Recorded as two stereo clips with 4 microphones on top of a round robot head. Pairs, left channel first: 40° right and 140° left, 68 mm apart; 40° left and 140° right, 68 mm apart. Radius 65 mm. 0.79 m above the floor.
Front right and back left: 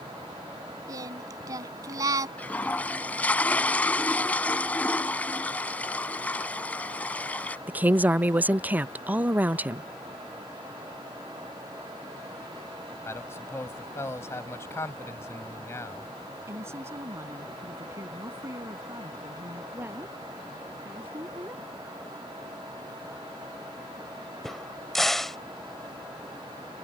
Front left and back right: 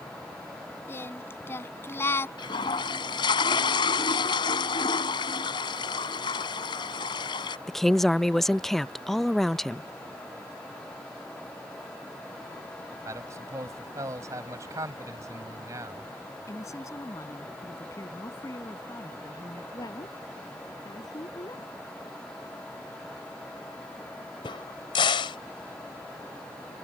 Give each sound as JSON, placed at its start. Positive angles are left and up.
{"t": 0.9, "sound": "singing", "azimuth_deg": 95}
{"t": 2.4, "sound": "a toilet flushing", "azimuth_deg": 35}
{"t": 7.7, "sound": "a woman speaking", "azimuth_deg": 115}
{"t": 13.1, "sound": "a man speaking", "azimuth_deg": -95}
{"t": 16.5, "sound": "a woman speaking", "azimuth_deg": 85}
{"t": 19.7, "sound": "a woman speaking", "azimuth_deg": 80}
{"t": 24.4, "sound": "a crack", "azimuth_deg": 50}